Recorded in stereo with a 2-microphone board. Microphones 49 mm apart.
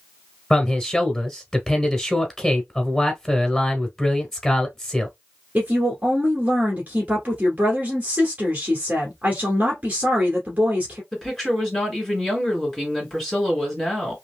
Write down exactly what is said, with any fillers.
From his shoulders depended a short cape of white fur lined with brilliant scarlet silk. "If you will only learn to keep up with your brothers and sisters," she said, "I shall not be sorry that the boy is..." The picture was not even younger looking than Priscilla was now.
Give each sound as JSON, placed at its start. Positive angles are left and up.
{"t": 0.5, "sound": "a man speaking", "side_deg": 5, "distance_m": 1.1}
{"t": 5.5, "sound": "a woman speaking", "side_deg": -30, "distance_m": 1.4}
{"t": 11.1, "sound": "a woman speaking", "side_deg": 10, "distance_m": 1.7}